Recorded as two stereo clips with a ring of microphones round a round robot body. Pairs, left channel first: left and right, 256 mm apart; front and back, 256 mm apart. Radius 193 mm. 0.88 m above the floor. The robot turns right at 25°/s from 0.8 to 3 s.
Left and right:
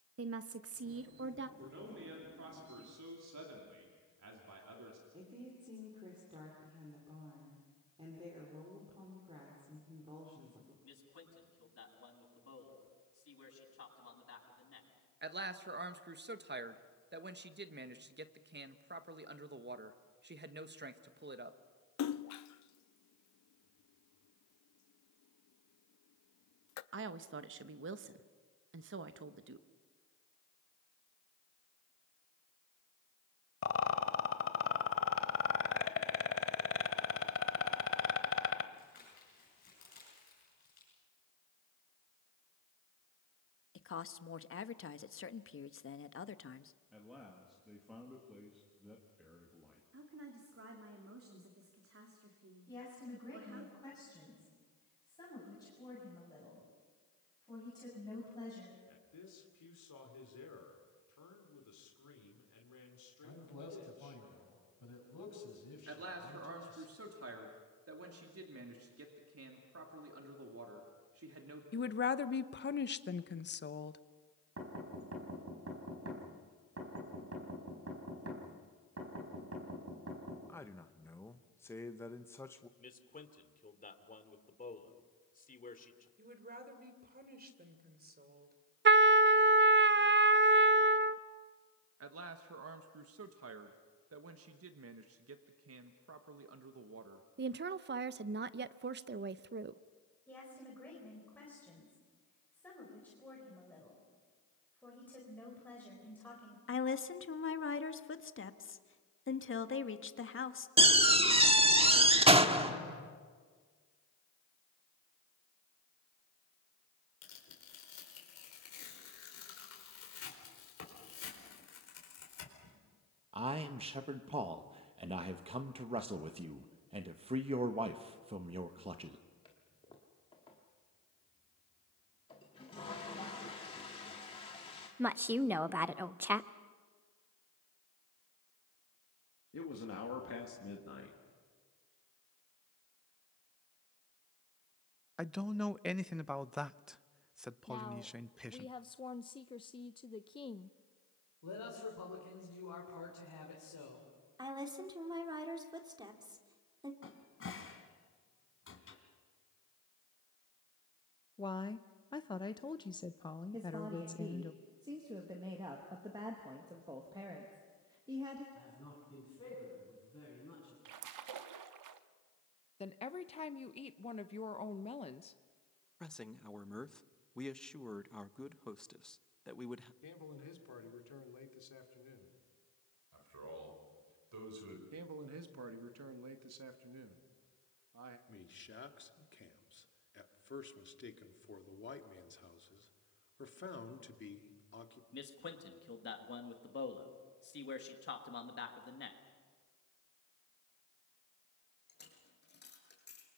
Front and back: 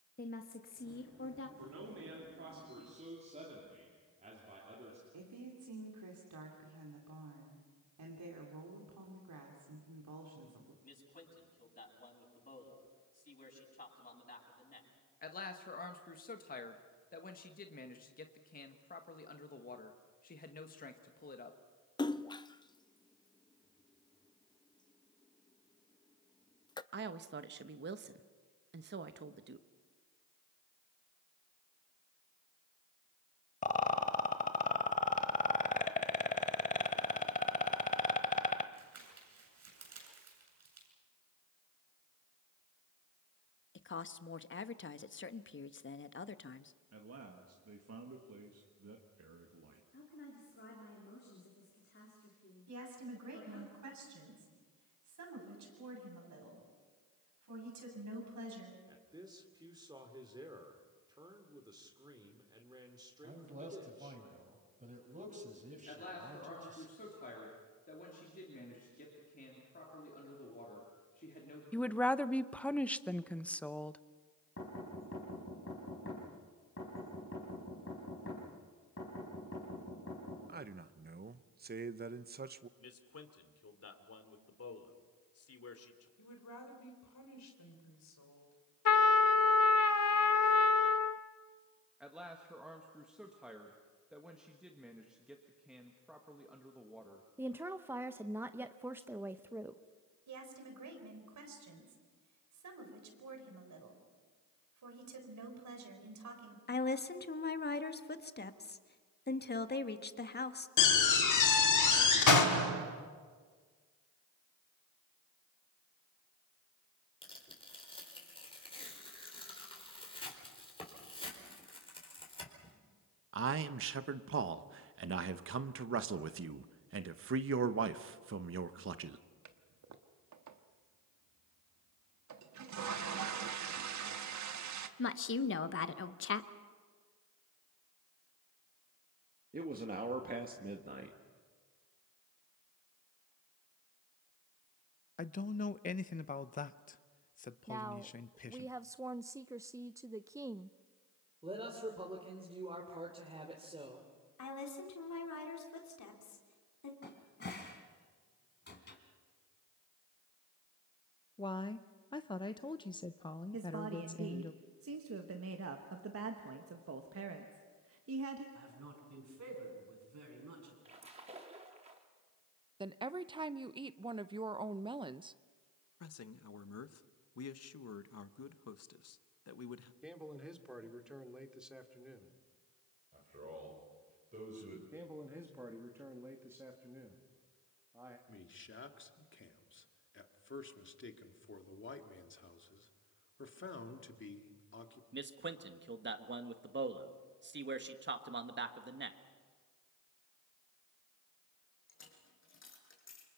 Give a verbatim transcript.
They must succeed or die. For no man prospers so suddenly as by others. If they had seen Chris dart behind the barn and there roll upon the grass in convulsions of Miss Quinton killed that one with the bowler. See where she chopped him on the back of the neck. At last, her arms grew so tired that when she did manage to get the can properly under the water, she had no strength to pull it up. I always thought it should be Wilson, and so I told the Duke. It costs more to advertise at certain periods than at other times. At last, they found a place that Eric liked. How can I describe my emotions at this catastrophe? He asked him a great many questions, some of which bored him a little, for he took no pleasure. At this, Pew saw his error, turned with a scream, and ran straight for the ditch. To find out, but it looks as if she At last, her arms grew so tired that when she did manage to get the can properly under the water, she had no... You would rather be punished than consoled. I do not know. Say that in such... Miss Quinton killed that one with the bolo. See where she... Ch- you would rather be punished than consoled. At last, her arms grew so tired that when she did manage to get the can properly under the water... The internal fires had not yet forced their way through. He asked him a great many questions, some of which bored him a little, for he took no pleasure in talking. I listened to my rider's footsteps until they reached the house. I am Shepherd Paul, and I have come to wrestle with you and to free your wife from your clutches. Much you know about it, old chap. It was an hour past midnight. I don't know anything about that, said Polynesia impatiently. We have sworn secrecy to the king. Let us Republicans do our part to have it so. I listened to my rider's footsteps. Why? I thought I told you, said Polly. His body indeed seems to have been made up of the bad points of both parents. He had... I have not been favored with very much of that. Then every time you eat one of your own melons... Pressing our mirth, we assured our good hostess that we would... Campbell and his party returned late this afternoon. After all, those who... Had... Campbell and his party returned late this afternoon. I... Me shacks and camps, at first mistaken for the white man's houses, were found to be occupied. Miss Quinton killed that one with the bolo. See where she chopped him on the back of the neck.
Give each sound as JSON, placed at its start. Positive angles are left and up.
{"t": 0.2, "sound": "a woman speaking", "azimuth_deg": -60, "distance_m": 0.9}
{"t": 1.6, "sound": "a man speaking", "azimuth_deg": -145, "distance_m": 2.5}
{"t": 5.1, "sound": "a woman speaking", "azimuth_deg": -165, "distance_m": 2.5}
{"t": 10.8, "sound": "a man speaking", "azimuth_deg": 60, "distance_m": 8.5}
{"t": 15.2, "sound": "a man speaking", "azimuth_deg": -50, "distance_m": 1.4}
{"t": 22.0, "sound": "a splash", "azimuth_deg": 75, "distance_m": 0.5}
{"t": 26.9, "sound": "a woman speaking", "azimuth_deg": -130, "distance_m": 0.7}
{"t": 33.6, "sound": "a rattle", "azimuth_deg": 60, "distance_m": 1.1}
{"t": 38.7, "sound": "crumpling", "azimuth_deg": 160, "distance_m": 8.5}
{"t": 43.8, "sound": "a woman speaking", "azimuth_deg": 50, "distance_m": 1.0}
{"t": 46.9, "sound": "a man speaking", "azimuth_deg": 180, "distance_m": 1.7}
{"t": 49.9, "sound": "a woman speaking", "azimuth_deg": -55, "distance_m": 3.0}
{"t": 52.7, "sound": "a woman speaking", "azimuth_deg": 170, "distance_m": 8.0}
{"t": 58.9, "sound": "a man speaking", "azimuth_deg": 105, "distance_m": 2.5}
{"t": 63.2, "sound": "a man speaking", "azimuth_deg": 120, "distance_m": 4.5}
{"t": 65.9, "sound": "a man speaking", "azimuth_deg": -65, "distance_m": 2.5}
{"t": 71.7, "sound": "a woman speaking", "azimuth_deg": 85, "distance_m": 0.9}
{"t": 74.6, "sound": "knocking", "azimuth_deg": -60, "distance_m": 4.5}
{"t": 80.5, "sound": "a man speaking", "azimuth_deg": 165, "distance_m": 0.9}
{"t": 82.8, "sound": "a man speaking", "azimuth_deg": 30, "distance_m": 2.5}
{"t": 86.2, "sound": "a woman speaking", "azimuth_deg": -35, "distance_m": 3.0}
{"t": 88.8, "sound": "a trumpet", "azimuth_deg": -35, "distance_m": 0.5}
{"t": 92.0, "sound": "a man speaking", "azimuth_deg": -95, "distance_m": 1.1}
{"t": 97.4, "sound": "a woman speaking", "azimuth_deg": -100, "distance_m": 0.5}
{"t": 100.3, "sound": "a woman speaking", "azimuth_deg": 175, "distance_m": 4.0}
{"t": 106.7, "sound": "a woman speaking", "azimuth_deg": 50, "distance_m": 1.6}
{"t": 110.8, "sound": "a door slam", "azimuth_deg": -20, "distance_m": 1.2}
{"t": 117.2, "sound": "tearing paper", "azimuth_deg": 70, "distance_m": 4.5}
{"t": 123.3, "sound": "a man speaking", "azimuth_deg": -155, "distance_m": 0.8}
{"t": 129.4, "sound": "a toilet flushing", "azimuth_deg": 165, "distance_m": 1.2}
{"t": 135.0, "sound": "a woman speaking", "azimuth_deg": -10, "distance_m": 0.9}
{"t": 139.5, "sound": "a man speaking", "azimuth_deg": 125, "distance_m": 1.7}
{"t": 145.2, "sound": "a man speaking", "azimuth_deg": -5, "distance_m": 0.6}
{"t": 147.7, "sound": "a woman speaking", "azimuth_deg": 120, "distance_m": 0.5}
{"t": 151.4, "sound": "a man speaking", "azimuth_deg": 110, "distance_m": 3.0}
{"t": 154.4, "sound": "a woman speaking", "azimuth_deg": -15, "distance_m": 3.0}
{"t": 157.0, "sound": "a cupboard door", "azimuth_deg": 50, "distance_m": 3.0}
{"t": 161.4, "sound": "a woman speaking", "azimuth_deg": 45, "distance_m": 0.7}
{"t": 163.5, "sound": "a woman speaking", "azimuth_deg": -165, "distance_m": 1.3}
{"t": 168.6, "sound": "a man speaking", "azimuth_deg": 170, "distance_m": 7.5}
{"t": 170.8, "sound": "a splash", "azimuth_deg": -105, "distance_m": 0.6}
{"t": 172.8, "sound": "a woman speaking", "azimuth_deg": 125, "distance_m": 0.7}
{"t": 176.0, "sound": "a man speaking", "azimuth_deg": 5, "distance_m": 0.9}
{"t": 180.0, "sound": "a man speaking", "azimuth_deg": 95, "distance_m": 2.5}
{"t": 183.1, "sound": "a man speaking", "azimuth_deg": -110, "distance_m": 4.0}
{"t": 184.9, "sound": "a man speaking", "azimuth_deg": -100, "distance_m": 1.5}
{"t": 188.3, "sound": "a man speaking", "azimuth_deg": 45, "distance_m": 2.0}
{"t": 195.1, "sound": "a man speaking", "azimuth_deg": 135, "distance_m": 1.6}
{"t": 201.9, "sound": "a dropped coin", "azimuth_deg": 40, "distance_m": 4.5}